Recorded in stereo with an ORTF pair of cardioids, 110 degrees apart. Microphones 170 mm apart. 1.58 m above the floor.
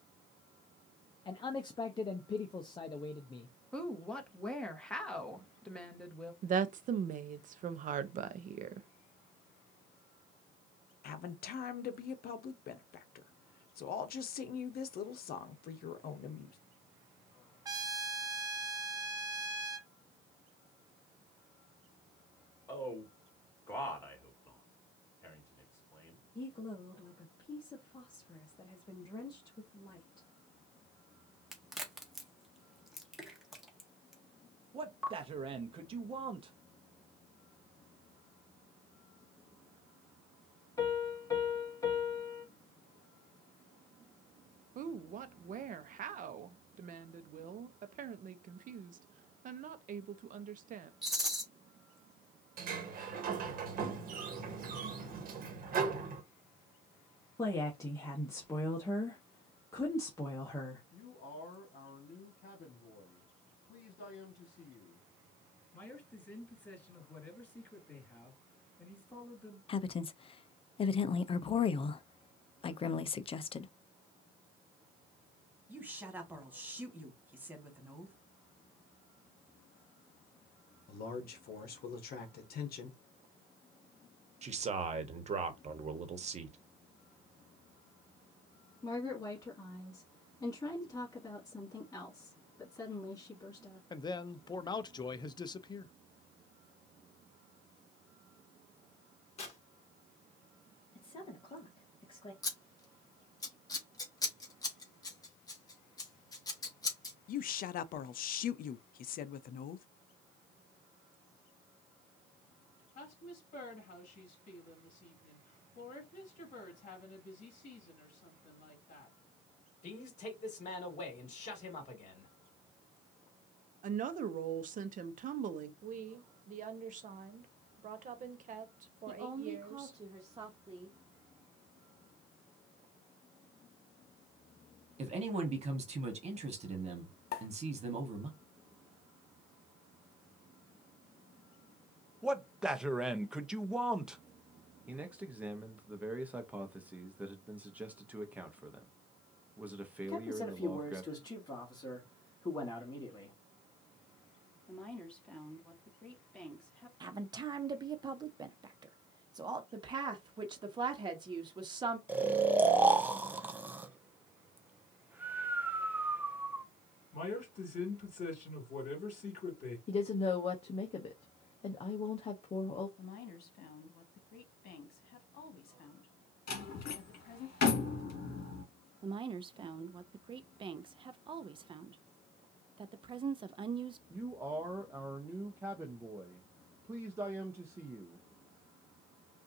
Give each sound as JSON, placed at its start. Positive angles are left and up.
{"t": 1.2, "sound": "a man speaking", "azimuth_deg": 25, "distance_m": 0.6}
{"t": 3.7, "sound": "a woman speaking", "azimuth_deg": 5, "distance_m": 1.2}
{"t": 6.4, "sound": "a woman speaking", "azimuth_deg": -50, "distance_m": 0.7}
{"t": 11.0, "sound": "a woman speaking", "azimuth_deg": 60, "distance_m": 0.9}
{"t": 17.6, "sound": "a trumpet", "azimuth_deg": -20, "distance_m": 1.0}
{"t": 22.7, "sound": "a man speaking", "azimuth_deg": 15, "distance_m": 2.5}
{"t": 26.4, "sound": "a woman speaking", "azimuth_deg": 20, "distance_m": 1.3}
{"t": 31.5, "sound": "a crack", "azimuth_deg": 0, "distance_m": 1.3}
{"t": 34.7, "sound": "a man speaking", "azimuth_deg": -30, "distance_m": 0.8}
{"t": 40.8, "sound": "a piano", "azimuth_deg": 20, "distance_m": 2.0}
{"t": 44.8, "sound": "a woman speaking", "azimuth_deg": -50, "distance_m": 0.8}
{"t": 51.0, "sound": "a rattle", "azimuth_deg": 0, "distance_m": 1.8}
{"t": 52.6, "sound": "a sliding door", "azimuth_deg": -55, "distance_m": 1.3}
{"t": 57.4, "sound": "a woman speaking", "azimuth_deg": 15, "distance_m": 1.2}
{"t": 60.9, "sound": "a man speaking", "azimuth_deg": 60, "distance_m": 1.7}
{"t": 65.7, "sound": "a man speaking", "azimuth_deg": 10, "distance_m": 3.0}
{"t": 69.7, "sound": "a woman speaking", "azimuth_deg": 30, "distance_m": 0.6}
{"t": 75.7, "sound": "a woman speaking", "azimuth_deg": -10, "distance_m": 1.8}
{"t": 80.9, "sound": "a man speaking", "azimuth_deg": 60, "distance_m": 1.1}
{"t": 84.4, "sound": "a man speaking", "azimuth_deg": -40, "distance_m": 1.2}
{"t": 88.8, "sound": "a woman speaking", "azimuth_deg": 20, "distance_m": 1.9}
{"t": 93.9, "sound": "a man speaking", "azimuth_deg": 25, "distance_m": 0.6}
{"t": 99.4, "sound": "tearing paper", "azimuth_deg": 35, "distance_m": 1.9}
{"t": 101.0, "sound": "a woman speaking", "azimuth_deg": 30, "distance_m": 1.6}
{"t": 102.4, "sound": "scissors", "azimuth_deg": 20, "distance_m": 1.5}
{"t": 107.3, "sound": "a woman speaking", "azimuth_deg": 55, "distance_m": 0.6}
{"t": 113.0, "sound": "a woman speaking", "azimuth_deg": 50, "distance_m": 2.5}
{"t": 119.8, "sound": "a man speaking", "azimuth_deg": 40, "distance_m": 2.5}
{"t": 123.8, "sound": "a woman speaking", "azimuth_deg": -50, "distance_m": 0.9}
{"t": 125.8, "sound": "a woman speaking", "azimuth_deg": -50, "distance_m": 1.3}
{"t": 129.1, "sound": "a woman speaking", "azimuth_deg": -20, "distance_m": 1.2}
{"t": 135.0, "sound": "a man speaking", "azimuth_deg": -40, "distance_m": 1.4}
{"t": 137.3, "sound": "a pop", "azimuth_deg": 65, "distance_m": 0.6}
{"t": 142.2, "sound": "a man speaking", "azimuth_deg": -5, "distance_m": 0.7}
{"t": 144.9, "sound": "a man speaking", "azimuth_deg": -10, "distance_m": 0.9}
{"t": 150.0, "sound": "a man speaking", "azimuth_deg": 25, "distance_m": 1.8}
{"t": 154.7, "sound": "a woman speaking", "azimuth_deg": 5, "distance_m": 1.6}
{"t": 157.0, "sound": "a woman speaking", "azimuth_deg": -25, "distance_m": 1.0}
{"t": 159.7, "sound": "a woman speaking", "azimuth_deg": -25, "distance_m": 1.1}
{"t": 162.1, "sound": "snoring", "azimuth_deg": -10, "distance_m": 0.6}
{"t": 167.1, "sound": "a man speaking", "azimuth_deg": 50, "distance_m": 2.5}
{"t": 169.9, "sound": "a woman speaking", "azimuth_deg": 35, "distance_m": 0.8}
{"t": 173.0, "sound": "a woman speaking", "azimuth_deg": 60, "distance_m": 1.7}
{"t": 176.5, "sound": "a door slam", "azimuth_deg": 65, "distance_m": 1.7}
{"t": 179.0, "sound": "a woman speaking", "azimuth_deg": -30, "distance_m": 0.6}
{"t": 184.1, "sound": "a man speaking", "azimuth_deg": -15, "distance_m": 0.8}